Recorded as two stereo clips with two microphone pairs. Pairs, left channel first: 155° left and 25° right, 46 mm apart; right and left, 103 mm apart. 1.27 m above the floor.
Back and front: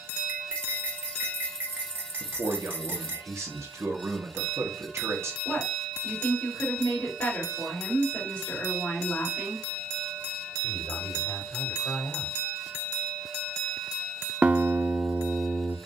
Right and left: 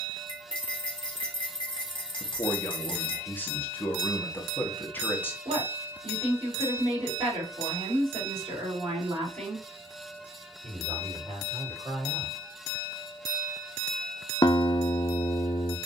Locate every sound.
0.3 s cutlery clinking: 55° right, 1.2 m
2.2 s a man speaking: 20° right, 1.6 m
5.5 s a woman speaking: 110° left, 3 m
10.6 s a man speaking: 105° left, 3 m
14.4 s a guitar: 70° right, 0.6 m